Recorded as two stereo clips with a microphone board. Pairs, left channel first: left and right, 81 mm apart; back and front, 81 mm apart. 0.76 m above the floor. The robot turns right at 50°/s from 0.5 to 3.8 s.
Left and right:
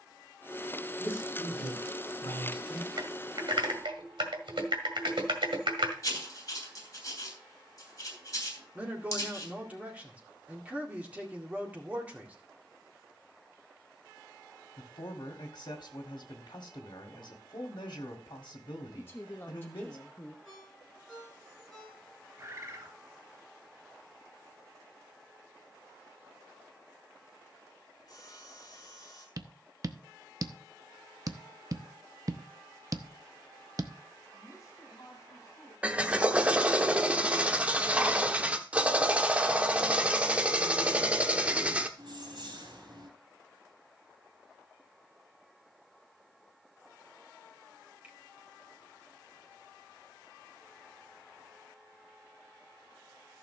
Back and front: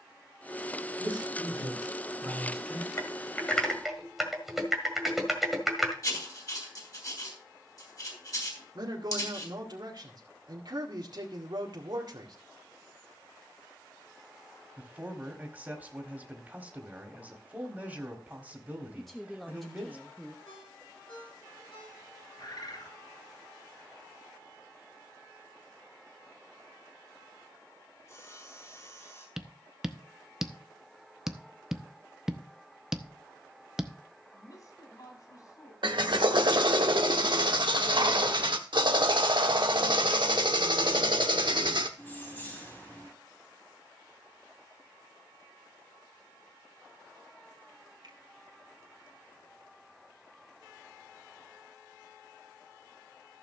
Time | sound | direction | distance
1.0 | a man speaking | 15° left | 8.5 m
3.0 | typing on a keyboard | 130° right | 1.9 m
6.0 | writing | 140° left | 3 m
8.8 | a man speaking | 20° right | 1.8 m
14.8 | a man speaking | 70° left | 1.8 m
19.0 | a woman speaking | 95° left | 0.9 m
20.4 | a ringtone | 175° left | 8.5 m
22.4 | a bird | 150° right | 2.5 m
27.9 | sawing | 130° left | 3.5 m
29.4 | tapping | 80° right | 0.6 m
34.3 | a woman speaking | 140° left | 5.5 m
35.8 | a drill | 15° right | 0.9 m
42.0 | keys jangling | 115° right | 3.5 m
48.0 | a finger snap | 20° right | 2.5 m